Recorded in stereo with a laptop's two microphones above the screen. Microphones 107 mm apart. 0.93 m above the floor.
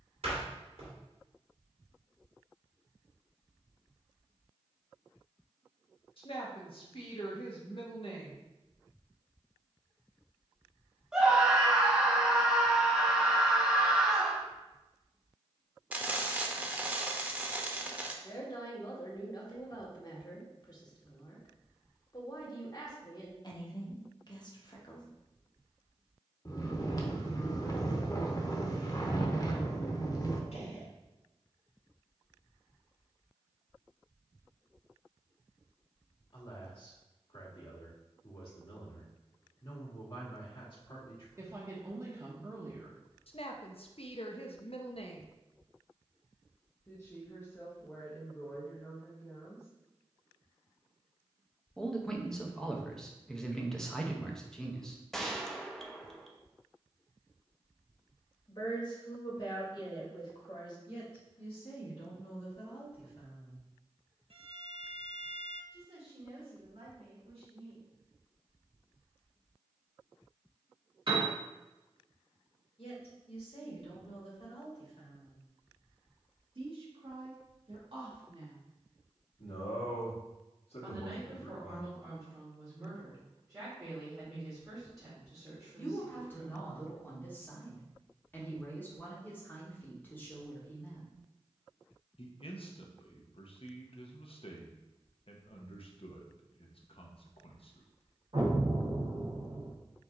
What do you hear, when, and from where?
0.2 s a door slam: 75° right (ahead or behind), 2.0 m
6.2 s a woman speaking: 60° left (ahead or behind), 1.4 m
11.1 s a scream: 5° right (ahead or behind), 1.3 m
15.9 s frying: 15° right (ahead or behind), 0.6 m
18.2 s a woman speaking: 40° left (ahead or behind), 1.5 m
23.4 s a woman speaking: 40° left (ahead or behind), 0.9 m
26.4 s snoring: 35° left (ahead or behind), 0.6 m
30.5 s a gunshot: 75° left (ahead or behind), 1.8 m
36.3 s a man speaking: 50° left (ahead or behind), 1.8 m
41.4 s a woman speaking: 25° right (ahead or behind), 0.8 m
43.3 s a woman speaking: 65° left (ahead or behind), 0.5 m
46.9 s a woman speaking: 20° left (ahead or behind), 0.8 m
51.8 s a man speaking: 5° left (ahead or behind), 0.6 m
55.1 s a gunshot: 5° left (ahead or behind), 0.6 m
58.5 s a woman speaking: 45° left (ahead or behind), 1.2 m
60.9 s a woman speaking: 60° left (ahead or behind), 1.6 m
64.3 s a violin: 60° right (ahead or behind), 0.5 m
65.7 s a woman speaking: 70° right (ahead or behind), 1.9 m
71.1 s a piano: 50° right (ahead or behind), 1.5 m
72.8 s a woman speaking: 65° left (ahead or behind), 2.0 m
76.5 s a woman speaking: 55° right (ahead or behind), 1.7 m
79.4 s a man speaking: 70° left (ahead or behind), 1.7 m
80.8 s a woman speaking: 25° right (ahead or behind), 1.6 m
85.8 s a woman speaking: 20° left (ahead or behind), 1.1 m
92.2 s a man speaking: 60° left (ahead or behind), 0.7 m
98.3 s an explosion: 60° right (ahead or behind), 1.4 m